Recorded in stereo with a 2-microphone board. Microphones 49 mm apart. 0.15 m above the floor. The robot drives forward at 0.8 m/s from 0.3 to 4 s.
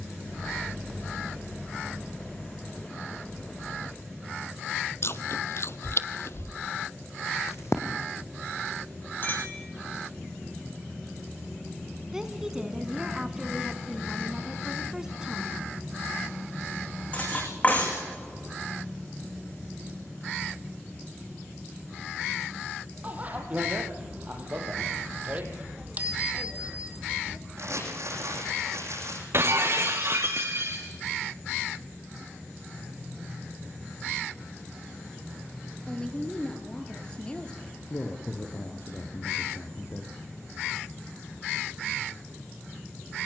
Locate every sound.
5.0 s chewing: 60° left (ahead or behind), 0.7 m
7.5 s a crack: 70° left (ahead or behind), 2.5 m
9.2 s a clink: 40° left (ahead or behind), 4.5 m
12.1 s a woman speaking: 10° right (ahead or behind), 1.1 m
17.1 s cutlery clinking: 30° left (ahead or behind), 6.5 m
23.0 s a bicycle bell: 30° right (ahead or behind), 3.5 m
27.6 s crumpling: 70° right (ahead or behind), 6.5 m
29.3 s breaking glass: 60° right (ahead or behind), 3.5 m
35.9 s a woman speaking: 20° left (ahead or behind), 2.5 m
37.9 s a man speaking: 65° left (ahead or behind), 2.5 m